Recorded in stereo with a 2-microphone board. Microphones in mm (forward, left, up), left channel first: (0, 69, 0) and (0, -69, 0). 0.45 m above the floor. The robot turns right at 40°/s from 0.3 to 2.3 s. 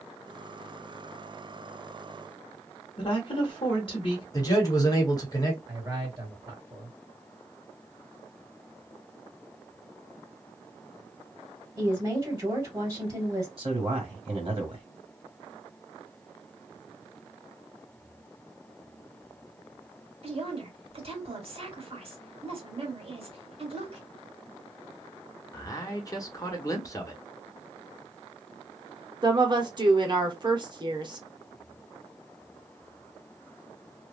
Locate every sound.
3.0 s a woman speaking: 45° left (ahead or behind), 1.2 m
4.3 s a man speaking: 30° left (ahead or behind), 1.6 m
5.7 s a man speaking: 25° right (ahead or behind), 2 m
11.8 s a woman speaking: 25° right (ahead or behind), 2 m
13.6 s a man speaking: 35° right (ahead or behind), 1.7 m
20.2 s a woman speaking: 45° right (ahead or behind), 1.9 m
25.5 s a man speaking: 25° left (ahead or behind), 1.0 m
29.2 s a woman speaking: 35° right (ahead or behind), 0.9 m